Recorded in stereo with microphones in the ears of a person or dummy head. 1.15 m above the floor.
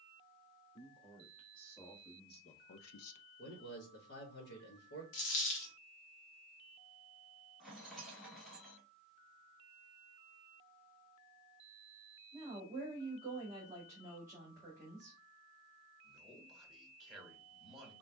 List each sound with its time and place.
0.7 s a man speaking: 5° left (ahead or behind), 2.5 m; by 3.3 s 55° left (ahead or behind), 0.8 m
3.4 s a man speaking: 50° left (ahead or behind), 1.5 m
5.1 s a dropped coin: 65° left (ahead or behind), 1.0 m
7.6 s a rattle: 5° left (ahead or behind), 1.6 m
12.3 s a woman speaking: 15° right (ahead or behind), 1.9 m
16.0 s a man speaking: 5° right (ahead or behind), 2 m